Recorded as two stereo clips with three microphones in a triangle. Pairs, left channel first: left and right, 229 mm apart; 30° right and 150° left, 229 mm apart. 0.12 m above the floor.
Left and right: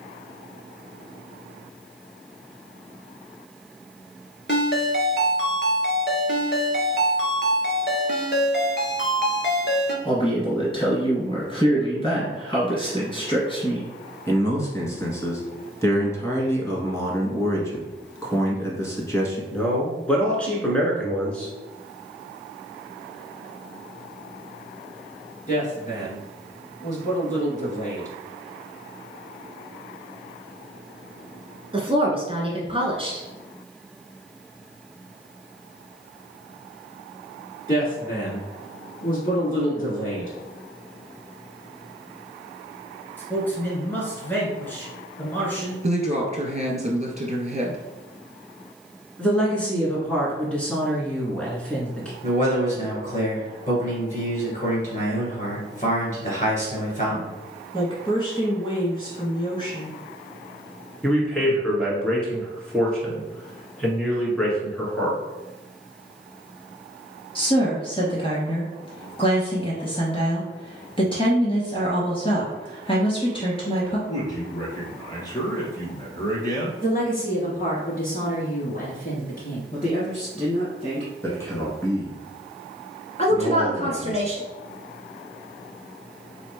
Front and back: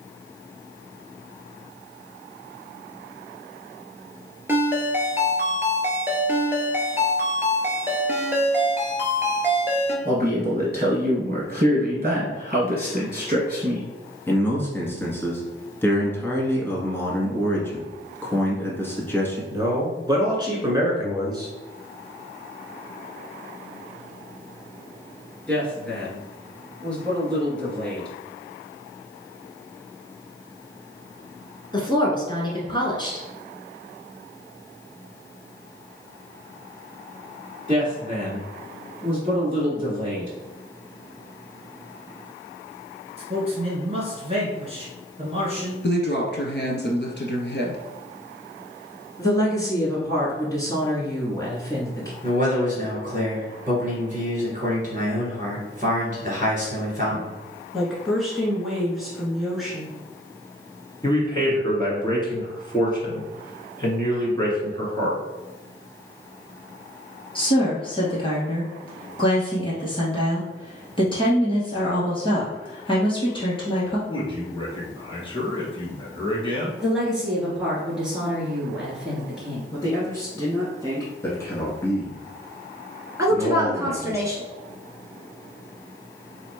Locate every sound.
4.5 s a ringtone: 70° left, 0.8 m
10.1 s a man speaking: 145° left, 1.6 m
14.3 s a man speaking: 35° left, 1.1 m
19.5 s a man speaking: 165° left, 1.2 m
25.5 s a woman speaking: 55° left, 1.9 m
31.7 s a woman speaking: 70° right, 1.2 m
37.7 s a woman speaking: 100° left, 1.7 m
43.2 s a man speaking: 160° left, 1.4 m
45.8 s a woman speaking: 40° right, 1.5 m
49.2 s a woman speaking: 15° left, 1.4 m
52.2 s a man speaking: 120° left, 2 m
57.7 s a woman speaking: 60° left, 1.1 m
61.0 s a man speaking: 10° left, 1.6 m
67.3 s a woman speaking: 30° left, 2.0 m
74.1 s a man speaking: 25° left, 1.9 m
76.8 s a woman speaking: 65° left, 1.9 m
79.7 s a man speaking: 40° left, 1.6 m
81.2 s a man speaking: 30° left, 1.2 m
83.2 s a woman speaking: 90° left, 1.3 m